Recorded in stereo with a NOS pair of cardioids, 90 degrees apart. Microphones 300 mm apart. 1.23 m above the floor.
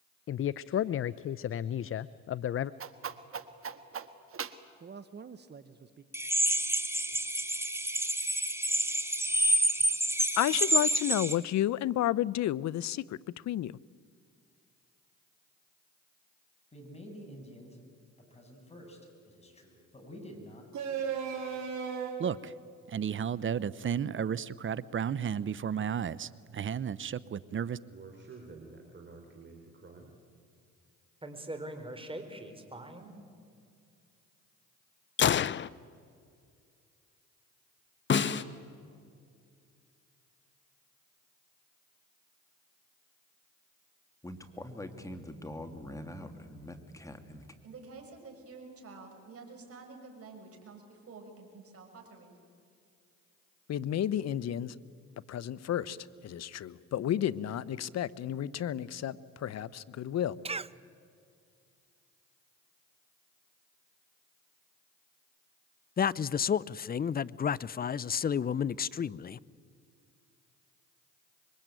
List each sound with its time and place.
0.3 s a man speaking: 45° left, 0.6 m
2.8 s a whoosh: 45° right, 1.5 m
4.8 s a man speaking: 35° right, 1.0 m
6.1 s a drill: 10° right, 2.5 m
10.4 s a woman speaking: 65° left, 0.6 m
16.7 s a man speaking: 20° left, 7.5 m
20.7 s a shout: 65° right, 3 m
22.2 s a man speaking: 40° right, 0.7 m
27.9 s a man speaking: 35° right, 4 m
31.2 s a man speaking: 20° right, 4.5 m
35.2 s a gunshot: 40° left, 0.6 m
38.1 s a snare drum: 40° left, 1.1 m
44.2 s a man speaking: 10° left, 2.5 m
47.6 s a woman speaking: 50° right, 6.5 m
53.7 s a man speaking: 60° left, 0.9 m
60.5 s a cough: 20° right, 0.7 m
66.0 s a man speaking: 30° left, 0.6 m